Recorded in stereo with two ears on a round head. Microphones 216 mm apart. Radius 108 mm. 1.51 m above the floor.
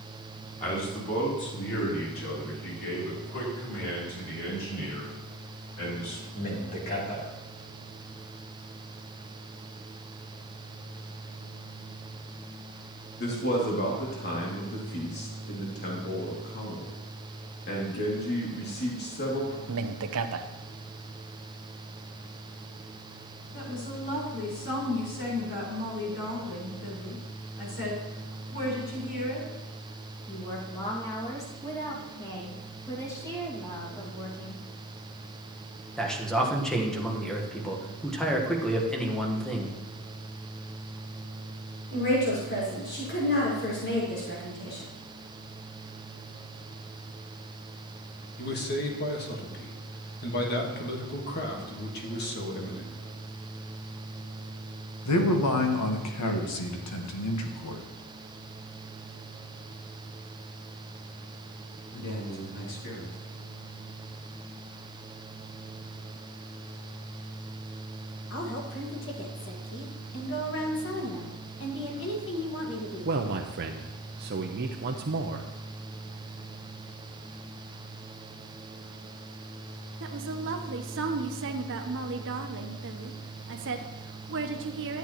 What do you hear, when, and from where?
0.6 s a man speaking: 35° left (ahead or behind), 2.5 m; by 6.2 s 75° left (ahead or behind), 8.5 m
6.3 s a man speaking: 40° left (ahead or behind), 3 m
13.2 s a man speaking: 45° left (ahead or behind), 2.5 m
19.7 s a man speaking: 65° right (ahead or behind), 0.8 m
23.5 s a woman speaking: 50° left (ahead or behind), 5 m
30.3 s a woman speaking: 15° left (ahead or behind), 2.5 m
36.0 s a man speaking: 5° left (ahead or behind), 1.4 m
41.9 s a woman speaking: 50° left (ahead or behind), 4.5 m
48.4 s a man speaking: 45° left (ahead or behind), 1.7 m
55.0 s a man speaking: 80° left, 1.4 m
61.9 s a man speaking: 70° left (ahead or behind), 3 m
68.3 s a woman speaking: 50° left (ahead or behind), 1.9 m
73.0 s a man speaking: 45° right (ahead or behind), 0.6 m
80.0 s a woman speaking: 55° right (ahead or behind), 1.0 m